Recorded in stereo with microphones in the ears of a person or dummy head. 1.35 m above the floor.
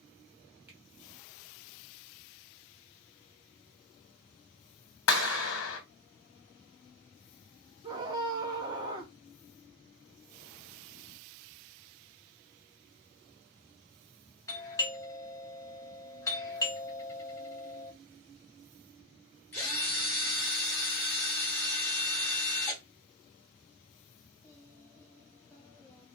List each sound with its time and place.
0.7 s a finger snap: 5° right (ahead or behind), 0.5 m
5.1 s a clap: 70° left (ahead or behind), 0.7 m
7.8 s a scream: 20° right (ahead or behind), 0.5 m
14.5 s a doorbell: 15° left (ahead or behind), 0.6 m
19.5 s a drill: 5° left (ahead or behind), 1.1 m
24.4 s singing: 10° left (ahead or behind), 0.9 m